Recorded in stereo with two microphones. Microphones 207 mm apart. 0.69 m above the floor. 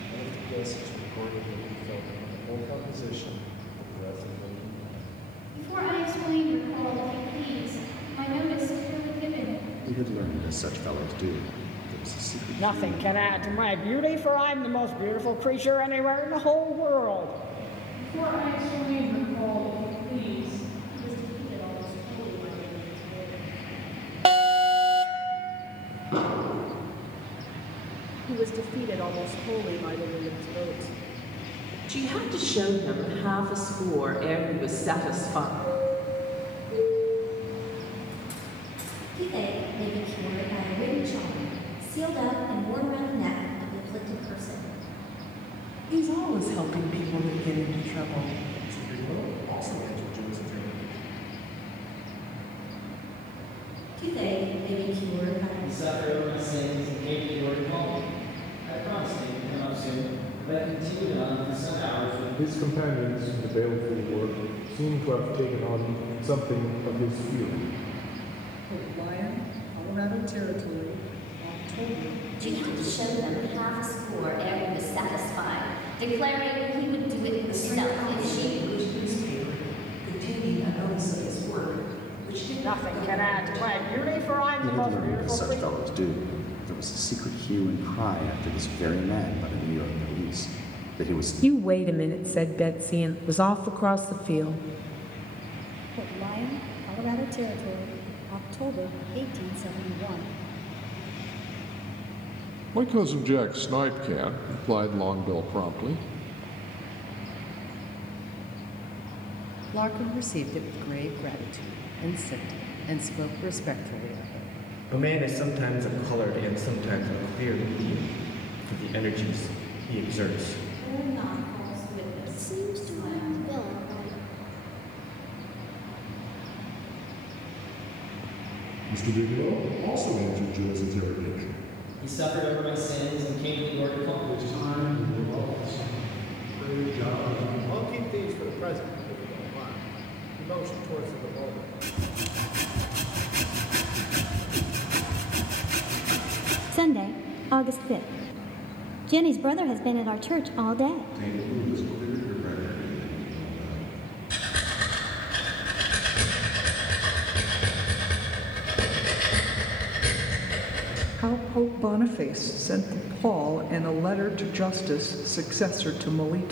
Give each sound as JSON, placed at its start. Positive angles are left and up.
{"t": 0.1, "sound": "a man speaking", "side_deg": 60, "distance_m": 2.5}
{"t": 5.5, "sound": "a woman speaking", "side_deg": -35, "distance_m": 4.5}
{"t": 9.8, "sound": "a man speaking", "side_deg": -45, "distance_m": 1.3}
{"t": 12.6, "sound": "a woman speaking", "side_deg": 30, "distance_m": 0.6}
{"t": 18.0, "sound": "a woman speaking", "side_deg": 70, "distance_m": 7.0}
{"t": 20.9, "sound": "a woman speaking", "side_deg": -40, "distance_m": 4.0}
{"t": 24.2, "sound": "an alarm", "side_deg": -30, "distance_m": 0.7}
{"t": 26.1, "sound": "an explosion", "side_deg": 70, "distance_m": 5.0}
{"t": 28.3, "sound": "a woman speaking", "side_deg": -10, "distance_m": 1.1}
{"t": 31.9, "sound": "a woman speaking", "side_deg": -5, "distance_m": 1.9}
{"t": 35.6, "sound": "a chime", "side_deg": -40, "distance_m": 7.0}
{"t": 39.1, "sound": "a woman speaking", "side_deg": 20, "distance_m": 4.5}
{"t": 45.9, "sound": "a woman speaking", "side_deg": 10, "distance_m": 3.5}
{"t": 48.6, "sound": "a man speaking", "side_deg": 75, "distance_m": 3.5}
{"t": 54.0, "sound": "a woman speaking", "side_deg": 45, "distance_m": 7.0}
{"t": 55.6, "sound": "a man speaking", "side_deg": 55, "distance_m": 7.5}
{"t": 62.4, "sound": "a man speaking", "side_deg": 25, "distance_m": 1.5}
{"t": 68.7, "sound": "a woman speaking", "side_deg": -50, "distance_m": 1.6}
{"t": 72.4, "sound": "a woman speaking", "side_deg": -25, "distance_m": 5.0}
{"t": 77.5, "sound": "a woman speaking", "side_deg": 55, "distance_m": 7.0}
{"t": 82.6, "sound": "a woman speaking", "side_deg": 20, "distance_m": 1.8}
{"t": 84.6, "sound": "a man speaking", "side_deg": 20, "distance_m": 1.3}
{"t": 91.4, "sound": "a woman speaking", "side_deg": 5, "distance_m": 0.6}
{"t": 96.0, "sound": "a woman speaking", "side_deg": -30, "distance_m": 1.1}
{"t": 102.8, "sound": "a man speaking", "side_deg": -25, "distance_m": 0.5}
{"t": 109.7, "sound": "a woman speaking", "side_deg": 40, "distance_m": 0.7}
{"t": 114.9, "sound": "a man speaking", "side_deg": 70, "distance_m": 2.0}
{"t": 120.8, "sound": "a woman speaking", "side_deg": 30, "distance_m": 7.0}
{"t": 122.3, "sound": "a woman speaking", "side_deg": -20, "distance_m": 1.6}
{"t": 128.9, "sound": "a man speaking", "side_deg": -45, "distance_m": 5.5}
{"t": 132.0, "sound": "a man speaking", "side_deg": 70, "distance_m": 3.5}
{"t": 134.2, "sound": "a man speaking", "side_deg": -20, "distance_m": 7.0}
{"t": 137.7, "sound": "a man speaking", "side_deg": 40, "distance_m": 2.0}
{"t": 141.8, "sound": "sawing", "side_deg": -50, "distance_m": 1.0}
{"t": 146.7, "sound": "a woman speaking", "side_deg": -25, "distance_m": 0.5}
{"t": 151.2, "sound": "a man speaking", "side_deg": 65, "distance_m": 4.5}
{"t": 154.3, "sound": "breathing", "side_deg": 45, "distance_m": 2.5}
{"t": 161.2, "sound": "a woman speaking", "side_deg": -10, "distance_m": 1.0}